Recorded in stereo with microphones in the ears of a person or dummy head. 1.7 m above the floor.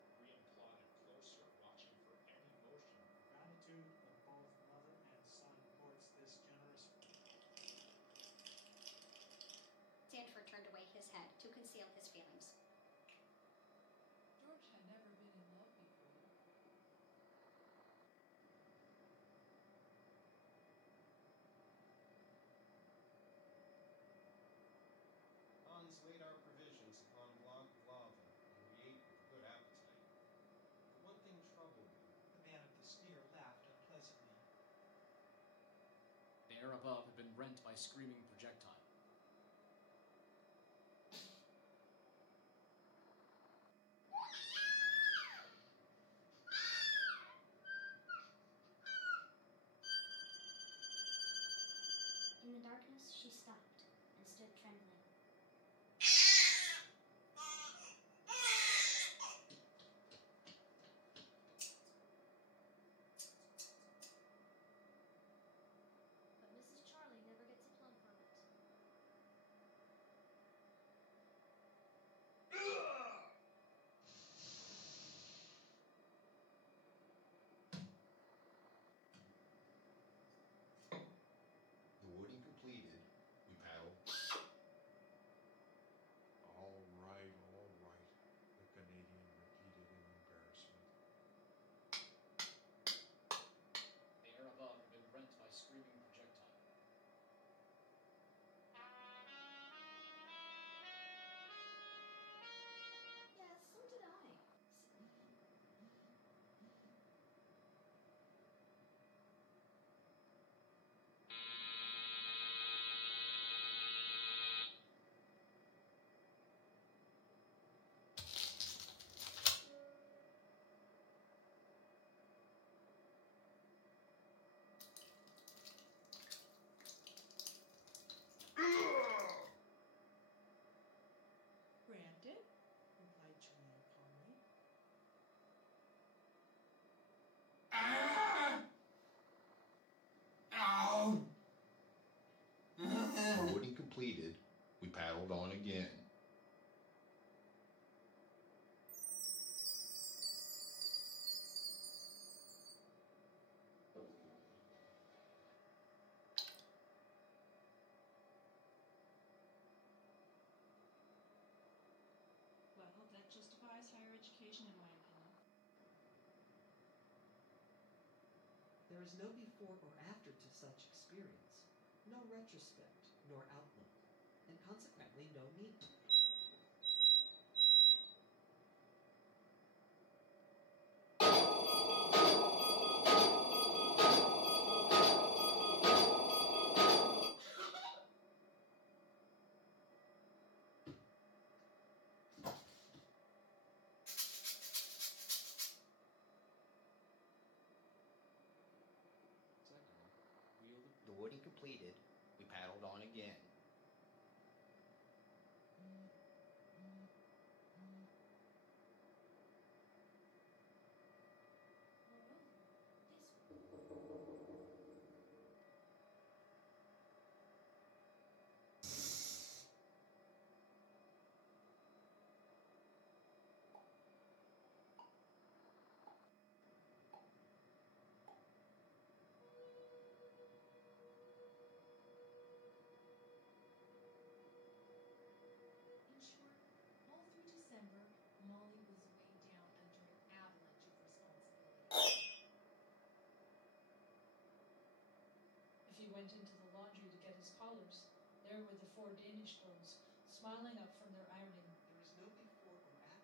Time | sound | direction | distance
0.1 | a man speaking | 35° left (ahead or behind) | 2.5 m
3.2 | a man speaking | 20° left (ahead or behind) | 2 m
7.0 | crushing | 75° right (ahead or behind) | 0.8 m
10.1 | a woman speaking | 55° left (ahead or behind) | 0.9 m
13.1 | a finger snap | 10° left (ahead or behind) | 1.2 m
14.4 | a woman speaking | 25° right (ahead or behind) | 0.8 m
25.6 | a man speaking | 20° left (ahead or behind) | 1.6 m
32.3 | a man speaking | 15° right (ahead or behind) | 1.9 m
36.5 | a man speaking | 65° left (ahead or behind) | 0.7 m
41.1 | a snare drum | 30° left (ahead or behind) | 1.1 m
44.1 | a baby crying | 40° left (ahead or behind) | 1.4 m
49.8 | a violin | 70° left (ahead or behind) | 0.6 m
52.4 | a woman speaking | 25° right (ahead or behind) | 1.4 m
56.0 | a baby crying | 30° right (ahead or behind) | 1.2 m
59.5 | running footsteps | 30° left (ahead or behind) | 1.9 m
61.6 | scissors | 25° left (ahead or behind) | 1.6 m
66.4 | a woman speaking | 5° left (ahead or behind) | 0.9 m
72.5 | a scream | 20° left (ahead or behind) | 3 m
74.0 | an explosion | 45° left (ahead or behind) | 1.9 m
77.7 | a thud | 35° right (ahead or behind) | 1.2 m
82.0 | a man speaking | 40° right (ahead or behind) | 1.1 m
84.1 | a drill | 30° left (ahead or behind) | 2.5 m
86.4 | a man speaking | 5° right (ahead or behind) | 0.8 m
91.9 | a clap | 10° right (ahead or behind) | 0.6 m
94.2 | a man speaking | 5° right (ahead or behind) | 3.5 m
98.7 | a trumpet | 5° right (ahead or behind) | 2.5 m
103.3 | a woman speaking | 10° left (ahead or behind) | 2.5 m
105.0 | a phone buzzing | 15° right (ahead or behind) | 1.4 m
111.3 | a buzzer | 50° left (ahead or behind) | 0.6 m
118.2 | sawing | 65° left (ahead or behind) | 0.7 m
119.6 | a piano | 55° right (ahead or behind) | 0.7 m
124.8 | dripping | 65° left (ahead or behind) | 0.8 m
128.6 | a scream | 50° left (ahead or behind) | 0.7 m
131.9 | a woman speaking | 40° right (ahead or behind) | 0.7 m
137.7 | a shout | 5° right (ahead or behind) | 2.5 m
143.3 | a man speaking | 5° left (ahead or behind) | 0.6 m
148.9 | a chime | 45° right (ahead or behind) | 0.6 m
153.9 | a toilet flushing | centre (ahead or behind) | 2.5 m
156.4 | a splash | 70° right (ahead or behind) | 0.6 m
162.8 | a woman speaking | 40° left (ahead or behind) | 2 m
168.9 | a man speaking | 5° right (ahead or behind) | 0.6 m
175.8 | a fire alarm | 15° right (ahead or behind) | 2 m
181.2 | an alarm | 25° left (ahead or behind) | 1.6 m
187.4 | laughter | 25° right (ahead or behind) | 1.1 m
190.9 | a thud | 5° left (ahead or behind) | 1.7 m
194.1 | a rattle | 15° left (ahead or behind) | 1.1 m
199.7 | a man speaking | 20° right (ahead or behind) | 0.6 m
201.0 | a man speaking | 10° left (ahead or behind) | 0.6 m
205.8 | a phone buzzing | 10° left (ahead or behind) | 1.1 m
212.1 | a woman speaking | 20° left (ahead or behind) | 3 m
213.5 | knocking | centre (ahead or behind) | 3 m
218.8 | breathing | 55° right (ahead or behind) | 0.6 m
223.7 | a pop | 55° right (ahead or behind) | 0.9 m
229.4 | a flute | centre (ahead or behind) | 3 m
236.1 | a woman speaking | 40° left (ahead or behind) | 1.9 m
241.9 | a piano | 25° left (ahead or behind) | 0.5 m
245.9 | a woman speaking | 5° left (ahead or behind) | 2.5 m
251.9 | a man speaking | 20° left (ahead or behind) | 3 m